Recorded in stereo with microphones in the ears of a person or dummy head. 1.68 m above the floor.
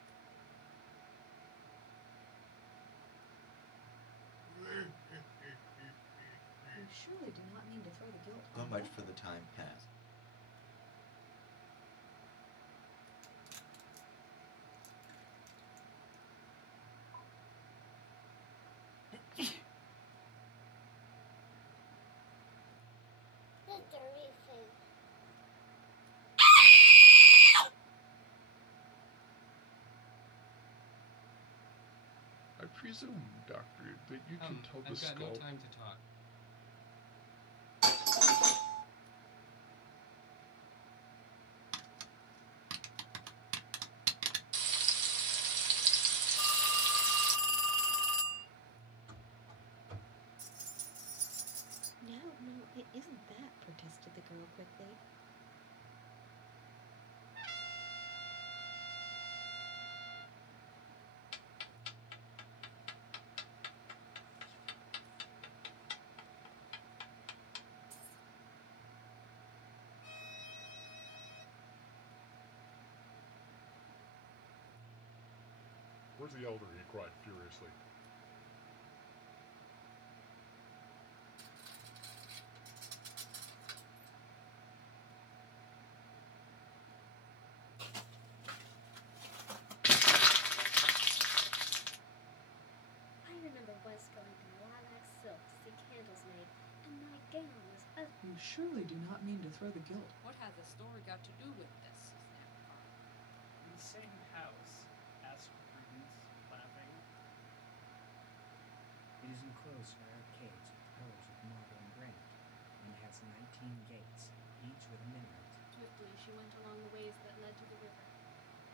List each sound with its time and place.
4.5 s laughter: 35° right (ahead or behind), 1.2 m; by 6.9 s 50° left (ahead or behind), 1.3 m
6.8 s a woman speaking: 65° right (ahead or behind), 1.3 m
8.6 s a man speaking: 55° left (ahead or behind), 1.1 m
13.2 s a crack: 65° right (ahead or behind), 0.8 m
19.1 s a sneeze: centre (ahead or behind), 0.6 m
23.7 s a child speaking: 30° left (ahead or behind), 0.8 m
26.4 s a scream: 30° right (ahead or behind), 0.8 m
32.6 s a man speaking: centre (ahead or behind), 0.6 m
34.4 s a man speaking: 45° left (ahead or behind), 1.0 m
37.8 s a doorbell: 55° right (ahead or behind), 0.7 m
41.7 s tapping: 70° right (ahead or behind), 0.9 m
44.5 s frying: 55° right (ahead or behind), 1.0 m
46.4 s a phone ringing: 10° left (ahead or behind), 0.8 m
49.1 s running footsteps: 30° right (ahead or behind), 1.9 m
50.4 s keys jangling: 60° right (ahead or behind), 1.6 m
52.0 s a woman speaking: 40° right (ahead or behind), 0.6 m
57.4 s a trumpet: 55° right (ahead or behind), 1.6 m
61.3 s ticking: 30° left (ahead or behind), 0.7 m
67.9 s keys jangling: 40° right (ahead or behind), 1.7 m
70.0 s a violin: 35° left (ahead or behind), 0.9 m
76.2 s a man speaking: 10° left (ahead or behind), 0.7 m
81.4 s cutlery clinking: 60° right (ahead or behind), 1.6 m
87.8 s footsteps: 30° right (ahead or behind), 1.9 m; by 89.7 s 5° right (ahead or behind), 1.9 m
89.8 s crumpling: 10° left (ahead or behind), 0.6 m
93.2 s a woman speaking: 15° left (ahead or behind), 0.7 m
98.2 s a woman speaking: 65° right (ahead or behind), 1.1 m
100.2 s a woman speaking: 50° left (ahead or behind), 0.7 m
103.6 s a man speaking: 40° left (ahead or behind), 1.1 m
109.2 s a man speaking: 10° right (ahead or behind), 0.6 m
115.7 s a woman speaking: 70° right (ahead or behind), 0.9 m